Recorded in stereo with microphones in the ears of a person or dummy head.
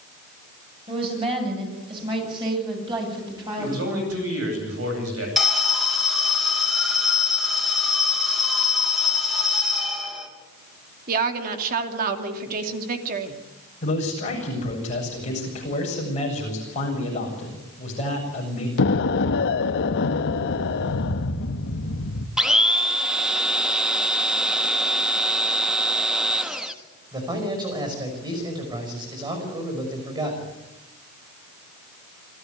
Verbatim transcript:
There was a man in it as might save a life at the trial. It was only two years before his death. The Argonauts shouted loudly for Jason's victory. The most striking protest against the coercive measures finally adopted was that of the maiden. The financial aspect of these enterprises is often overlooked and forgotten.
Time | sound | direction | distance
0.9 | a woman speaking | 35° right (ahead or behind) | 9.5 m
3.6 | a man speaking | 80° right | 9.5 m
5.4 | an alarm | centre (ahead or behind) | 3 m
11.1 | a woman speaking | 55° right (ahead or behind) | 2.5 m
13.8 | a man speaking | 35° left (ahead or behind) | 7.5 m
18.8 | an explosion | 70° left (ahead or behind) | 1.2 m
22.4 | a blender | 5° right (ahead or behind) | 1.2 m
27.1 | a man speaking | 25° right (ahead or behind) | 5.5 m